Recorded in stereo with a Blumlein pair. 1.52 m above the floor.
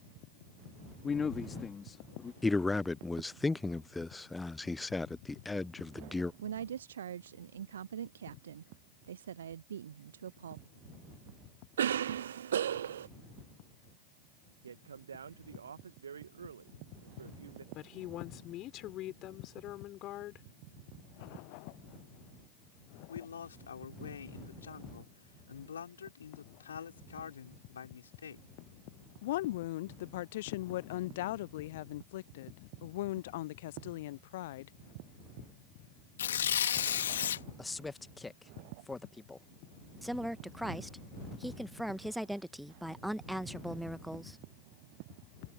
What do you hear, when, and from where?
1.0 s a man speaking: 15° left
2.4 s a man speaking: 5° left
6.4 s a woman speaking: 65° right
11.8 s a cough: 65° right
14.6 s a man speaking: 70° right
17.8 s a woman speaking: 35° left
23.1 s a man speaking: 70° left
29.2 s a woman speaking: 55° left
36.2 s tearing paper: 65° left
37.6 s a man speaking: 10° left
40.0 s a woman speaking: straight ahead